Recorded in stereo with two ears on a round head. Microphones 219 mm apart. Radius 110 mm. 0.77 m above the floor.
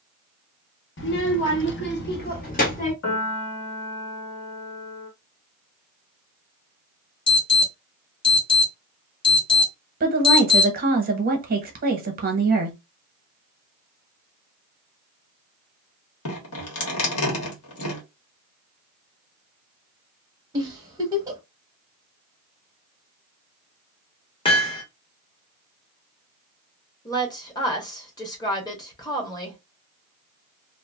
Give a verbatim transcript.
No one because he got the phone. But the lights are the cause of what takes place upon the earth. Let us describe it calmly.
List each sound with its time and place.
1.0 s a child speaking: 50° left (ahead or behind), 0.8 m; by 2.9 s 30° left (ahead or behind), 1.3 m
3.0 s a piano: 55° left (ahead or behind), 1.5 m
7.3 s an alarm: 20° left (ahead or behind), 1.5 m
10.0 s a woman speaking: 35° right (ahead or behind), 1.0 m
16.2 s dripping: 65° left (ahead or behind), 1.2 m
20.5 s a giggle: 15° right (ahead or behind), 0.8 m
24.4 s hammering: 20° left (ahead or behind), 1.1 m
27.1 s a woman speaking: 15° left (ahead or behind), 1.0 m